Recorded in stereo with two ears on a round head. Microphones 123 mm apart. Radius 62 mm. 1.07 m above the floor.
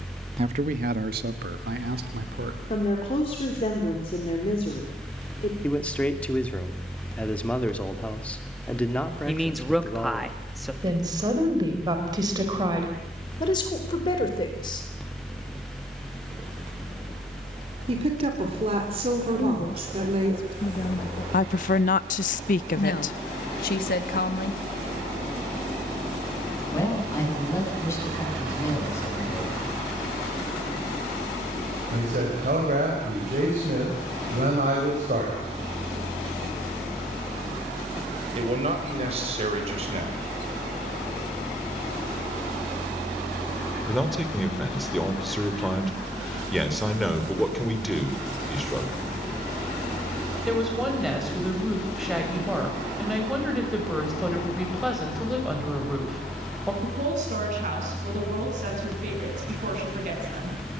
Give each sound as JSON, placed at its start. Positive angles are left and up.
{"t": 0.4, "sound": "a man speaking", "side_deg": -45, "distance_m": 1.2}
{"t": 2.7, "sound": "a woman speaking", "side_deg": 40, "distance_m": 3.5}
{"t": 5.6, "sound": "a man speaking", "side_deg": 10, "distance_m": 2.0}
{"t": 9.3, "sound": "a man speaking", "side_deg": 0, "distance_m": 2.0}
{"t": 10.8, "sound": "a woman speaking", "side_deg": -30, "distance_m": 4.0}
{"t": 13.4, "sound": "a woman speaking", "side_deg": 35, "distance_m": 4.5}
{"t": 17.9, "sound": "a woman speaking", "side_deg": -45, "distance_m": 4.0}
{"t": 19.4, "sound": "a woman speaking", "side_deg": 40, "distance_m": 1.7}
{"t": 21.3, "sound": "a woman speaking", "side_deg": 60, "distance_m": 0.6}
{"t": 22.8, "sound": "a woman speaking", "side_deg": 75, "distance_m": 2.0}
{"t": 26.7, "sound": "a man speaking", "side_deg": 20, "distance_m": 7.5}
{"t": 31.9, "sound": "a man speaking", "side_deg": -55, "distance_m": 5.5}
{"t": 38.4, "sound": "a man speaking", "side_deg": -45, "distance_m": 5.5}
{"t": 43.9, "sound": "a man speaking", "side_deg": 0, "distance_m": 3.5}
{"t": 50.5, "sound": "a woman speaking", "side_deg": 0, "distance_m": 7.0}
{"t": 56.8, "sound": "a woman speaking", "side_deg": -60, "distance_m": 9.0}